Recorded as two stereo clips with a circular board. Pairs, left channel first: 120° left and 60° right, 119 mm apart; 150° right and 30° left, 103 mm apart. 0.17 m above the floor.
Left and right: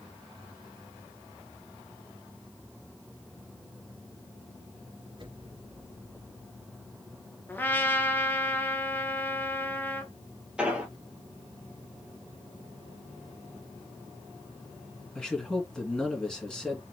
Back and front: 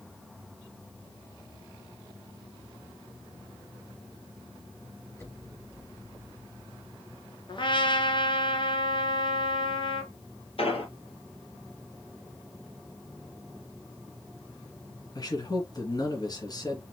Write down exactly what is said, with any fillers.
I should hope that none of us have said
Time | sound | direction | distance
5.2 | an explosion | 95° right | 2.5 m
7.5 | a trumpet | 170° right | 1.0 m
10.6 | an explosion | 140° right | 1.9 m
15.2 | a man speaking | 160° right | 2.0 m